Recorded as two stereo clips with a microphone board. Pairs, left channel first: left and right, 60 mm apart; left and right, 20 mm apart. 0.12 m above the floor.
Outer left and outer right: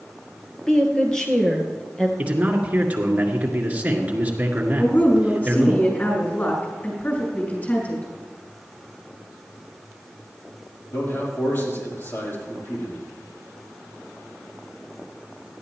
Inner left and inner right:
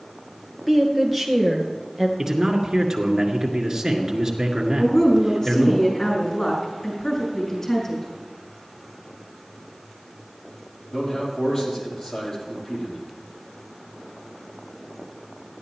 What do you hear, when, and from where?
0.7 s a woman speaking: 10° left (ahead or behind), 2.5 m
2.2 s a man speaking: 25° right (ahead or behind), 2.0 m
4.8 s a woman speaking: 30° left (ahead or behind), 6 m
10.9 s a man speaking: 40° left (ahead or behind), 4.5 m